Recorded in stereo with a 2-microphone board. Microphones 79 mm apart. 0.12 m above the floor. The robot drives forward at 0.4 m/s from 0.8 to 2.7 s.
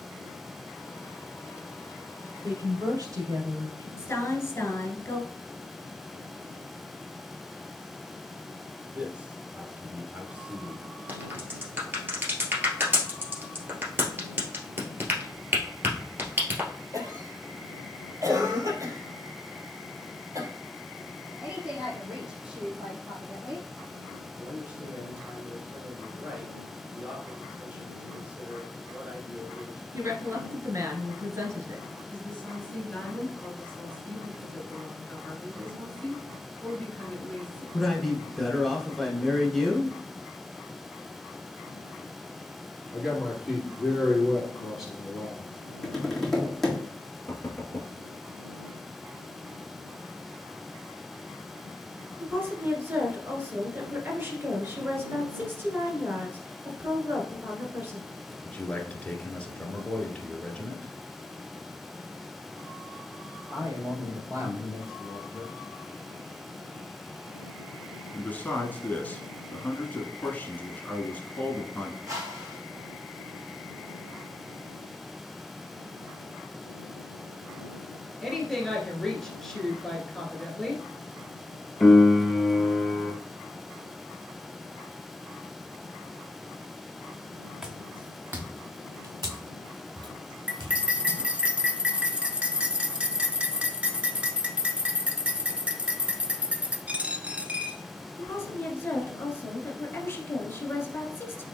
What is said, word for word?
They converge together. Stein, Stein, go. This has to be absolute. Anything I can reach, she would like confidently. I understand every time they're telling you right, the author's intention to consider what idea it is. He recollected the man who presented it. Is this on Steve Diamond or this on Steve because it belongs to Harvey this on Steve? Or because it was... Would I be better off if I married you? I got my feet very wet crossing the line. Possibly observed also that wherever she goes, she wears about sixty-nine yards of gold rope upon her person. Would you like to take him as a drummer boy into your regiment? I am only the clown who makes the order. And besides this, the hundreds of questions which I was called upon anything I can reach, she replied confidently.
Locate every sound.
2.4 s a woman speaking: 50° right (ahead or behind), 2 m
4.0 s a woman speaking: 40° left (ahead or behind), 1.4 m
8.9 s a man speaking: 20° right (ahead or behind), 1.4 m
11.1 s a crack: 25° right (ahead or behind), 1.8 m
16.9 s a cough: 45° right (ahead or behind), 2.5 m
21.4 s a woman speaking: 20° right (ahead or behind), 2 m
24.4 s a man speaking: 25° right (ahead or behind), 1.3 m
29.9 s a woman speaking: 40° right (ahead or behind), 1.4 m
32.1 s a woman speaking: 20° left (ahead or behind), 1.6 m
37.7 s a man speaking: 5° left (ahead or behind), 1.2 m
42.9 s a man speaking: centre (ahead or behind), 2.5 m
45.8 s tapping: 5° left (ahead or behind), 1.6 m
47.3 s knocking: 25° left (ahead or behind), 1.1 m
52.2 s a woman speaking: 30° right (ahead or behind), 1.3 m
58.4 s a man speaking: 20° left (ahead or behind), 1.3 m
63.5 s a man speaking: 45° right (ahead or behind), 2.5 m
68.1 s a man speaking: 25° left (ahead or behind), 1.2 m
72.1 s a whoosh: 50° right (ahead or behind), 2.5 m
78.2 s a woman speaking: 5° left (ahead or behind), 1.6 m
81.8 s a piano: 5° left (ahead or behind), 1.3 m
87.6 s footsteps: 10° right (ahead or behind), 0.8 m; by 91.2 s 85° right, 1.9 m
90.5 s cutlery clinking: 15° right (ahead or behind), 0.7 m
96.9 s a dropped coin: 20° right (ahead or behind), 0.6 m
98.2 s a woman speaking: 30° left (ahead or behind), 1.2 m